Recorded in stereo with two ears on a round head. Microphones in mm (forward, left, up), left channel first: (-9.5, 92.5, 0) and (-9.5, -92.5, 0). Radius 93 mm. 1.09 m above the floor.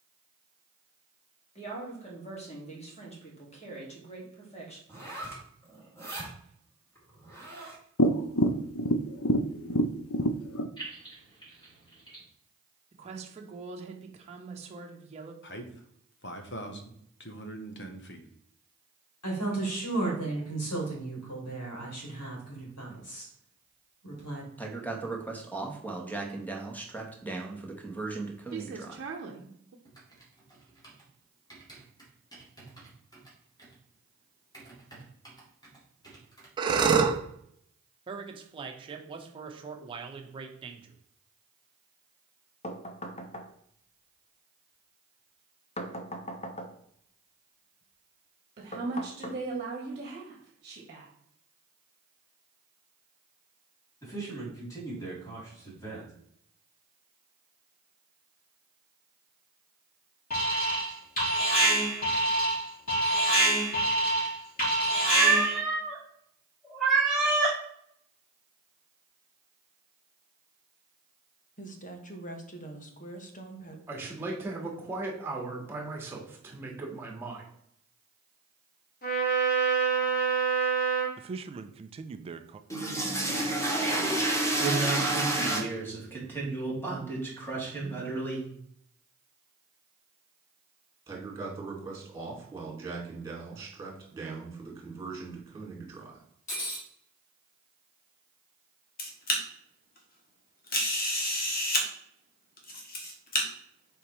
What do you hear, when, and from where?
1.6 s a woman speaking: 30° left (ahead or behind), 2 m
4.9 s a zipper: 15° left (ahead or behind), 2.5 m
8.0 s tapping: 75° left (ahead or behind), 0.5 m
10.8 s keys jangling: 25° left (ahead or behind), 2.5 m
12.9 s a woman speaking: 35° right (ahead or behind), 1.2 m
15.4 s a man speaking: 55° left (ahead or behind), 1.0 m
19.2 s a woman speaking: 85° left, 3 m
24.6 s a man speaking: 10° left (ahead or behind), 1.2 m
28.5 s a woman speaking: 55° right (ahead or behind), 0.9 m
29.9 s typing on a keyboard: 20° left (ahead or behind), 2 m
36.6 s breathing: 25° right (ahead or behind), 0.8 m
38.1 s a man speaking: 25° right (ahead or behind), 1.0 m
42.6 s knocking: 30° left (ahead or behind), 0.6 m
48.6 s a woman speaking: 35° right (ahead or behind), 1.7 m
54.0 s a man speaking: 15° left (ahead or behind), 3 m
60.3 s an alarm: 45° left (ahead or behind), 3.5 m
65.1 s a cat meowing: centre (ahead or behind), 1.7 m
71.6 s a woman speaking: 40° left (ahead or behind), 1.1 m
73.9 s a man speaking: 10° right (ahead or behind), 1.6 m
79.0 s a trumpet: 45° left (ahead or behind), 1.5 m
81.2 s a man speaking: 30° right (ahead or behind), 0.6 m
82.7 s a toilet flushing: 15° left (ahead or behind), 1.4 m
84.6 s a man speaking: 10° left (ahead or behind), 2.5 m
91.1 s a man speaking: 15° right (ahead or behind), 2.5 m
96.5 s cutlery clinking: 35° left (ahead or behind), 1.8 m
99.0 s a camera shutter: 45° left (ahead or behind), 1.4 m